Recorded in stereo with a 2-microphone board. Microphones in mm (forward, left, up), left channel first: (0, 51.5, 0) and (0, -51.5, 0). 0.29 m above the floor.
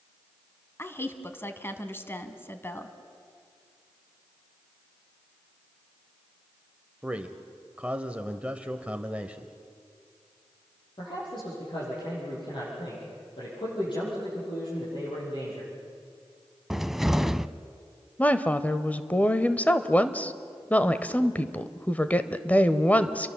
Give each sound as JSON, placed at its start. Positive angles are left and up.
{"t": 0.8, "sound": "a woman speaking", "side_deg": 25, "distance_m": 1.8}
{"t": 7.0, "sound": "a man speaking", "side_deg": -10, "distance_m": 1.1}
{"t": 11.0, "sound": "a man speaking", "side_deg": 50, "distance_m": 9.0}
{"t": 16.7, "sound": "a cupboard door", "side_deg": -5, "distance_m": 0.6}
{"t": 18.2, "sound": "a woman speaking", "side_deg": 15, "distance_m": 0.9}